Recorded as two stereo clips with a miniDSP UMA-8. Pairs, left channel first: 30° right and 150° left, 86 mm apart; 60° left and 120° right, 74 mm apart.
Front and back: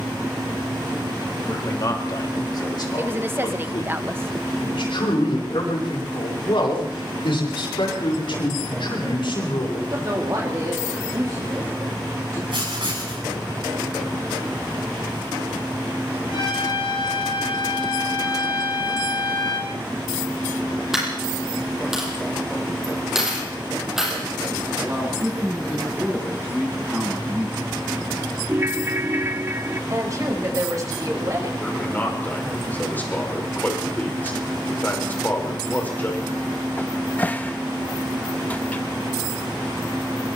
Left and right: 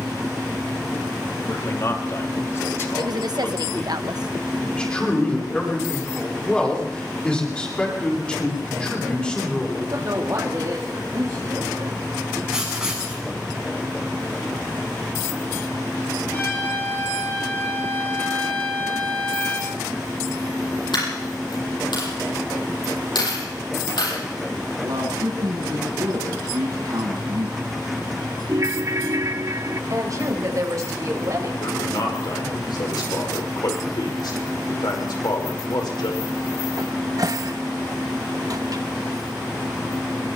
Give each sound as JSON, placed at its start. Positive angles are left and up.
{"t": 1.5, "sound": "a man speaking", "azimuth_deg": 20, "distance_m": 3.0}
{"t": 3.0, "sound": "a woman speaking", "azimuth_deg": -145, "distance_m": 1.2}
{"t": 4.6, "sound": "a man speaking", "azimuth_deg": -15, "distance_m": 10.0}
{"t": 9.9, "sound": "a woman speaking", "azimuth_deg": -165, "distance_m": 3.0}
{"t": 12.5, "sound": "writing", "azimuth_deg": 160, "distance_m": 8.5}
{"t": 16.3, "sound": "a trumpet", "azimuth_deg": 0, "distance_m": 7.5}
{"t": 20.9, "sound": "a dropped coin", "azimuth_deg": 65, "distance_m": 8.0}
{"t": 24.8, "sound": "a man speaking", "azimuth_deg": -150, "distance_m": 9.0}
{"t": 28.5, "sound": "a ringtone", "azimuth_deg": -155, "distance_m": 0.7}
{"t": 29.9, "sound": "a woman speaking", "azimuth_deg": -160, "distance_m": 5.5}
{"t": 31.6, "sound": "a man speaking", "azimuth_deg": 40, "distance_m": 5.0}
{"t": 36.8, "sound": "a cupboard door", "azimuth_deg": -100, "distance_m": 0.9}